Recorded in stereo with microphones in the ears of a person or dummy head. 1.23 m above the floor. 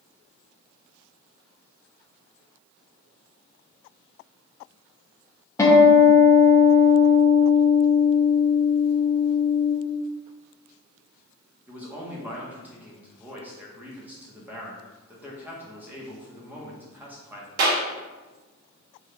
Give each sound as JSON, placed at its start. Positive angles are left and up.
{"t": 5.6, "sound": "a guitar", "side_deg": 15, "distance_m": 0.9}
{"t": 11.7, "sound": "a man speaking", "side_deg": -5, "distance_m": 1.1}
{"t": 17.6, "sound": "a clap", "side_deg": -85, "distance_m": 2.0}